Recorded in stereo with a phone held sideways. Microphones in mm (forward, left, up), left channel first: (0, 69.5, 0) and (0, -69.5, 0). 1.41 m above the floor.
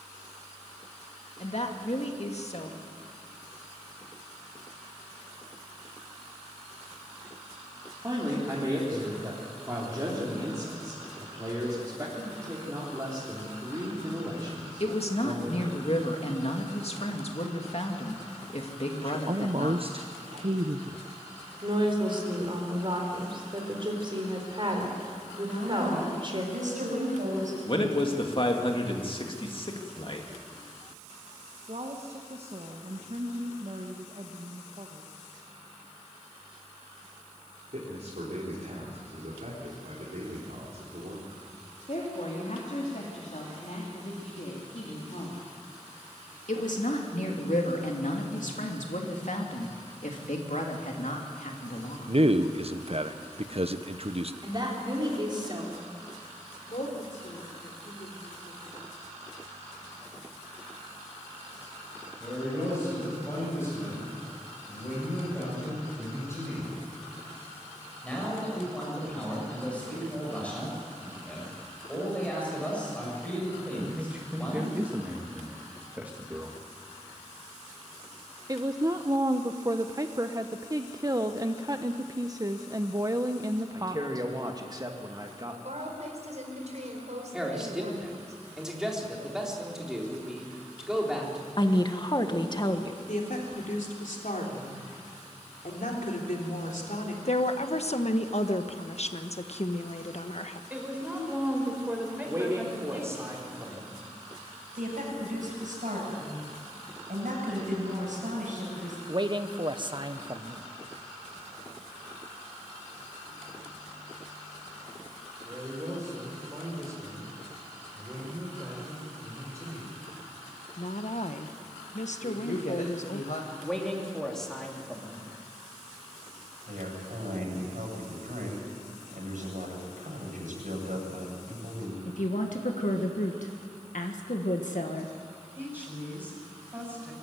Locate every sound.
1.4 s a woman speaking: 55° left (ahead or behind), 2 m
8.0 s a man speaking: 25° right (ahead or behind), 3.5 m
14.8 s a woman speaking: 55° left (ahead or behind), 2.5 m
19.0 s a woman speaking: 45° right (ahead or behind), 0.8 m
21.6 s a woman speaking: 40° right (ahead or behind), 4 m
25.4 s a woman speaking: 85° right, 6 m
27.7 s a man speaking: 45° left (ahead or behind), 2 m
31.7 s a woman speaking: 50° right (ahead or behind), 1.5 m
37.7 s a man speaking: 75° right (ahead or behind), 4 m
41.9 s a woman speaking: 60° left (ahead or behind), 3 m
46.5 s a woman speaking: 80° left, 3 m
52.1 s a man speaking: 50° right (ahead or behind), 1.1 m
54.4 s a woman speaking: 35° right (ahead or behind), 4.5 m
56.7 s a woman speaking: 75° left (ahead or behind), 3.5 m
62.2 s a man speaking: 20° left (ahead or behind), 8.5 m
68.0 s a man speaking: 10° left (ahead or behind), 7 m
73.8 s a man speaking: 15° right (ahead or behind), 1.6 m
78.5 s a woman speaking: 30° right (ahead or behind), 0.7 m
83.7 s a man speaking: 30° right (ahead or behind), 2.5 m
85.6 s a woman speaking: 60° right (ahead or behind), 4.5 m
87.3 s a man speaking: 5° right (ahead or behind), 4 m
91.6 s a woman speaking: 35° left (ahead or behind), 1.5 m
93.1 s a woman speaking: 85° left, 3.5 m
97.2 s a woman speaking: 55° left (ahead or behind), 1.1 m
100.7 s a woman speaking: 15° right (ahead or behind), 5.5 m
102.2 s a man speaking: 20° right (ahead or behind), 4 m
104.8 s a woman speaking: 80° right, 9 m
109.1 s a man speaking: 40° right (ahead or behind), 1.1 m
115.5 s a man speaking: 25° right (ahead or behind), 6 m
120.8 s a woman speaking: 70° left (ahead or behind), 1.1 m
122.2 s a man speaking: 80° left, 1.9 m
123.6 s a man speaking: 5° left (ahead or behind), 3.5 m
126.7 s a man speaking: 85° right, 9.5 m
132.1 s a woman speaking: 80° left, 1.5 m
135.6 s a woman speaking: 15° right (ahead or behind), 6.5 m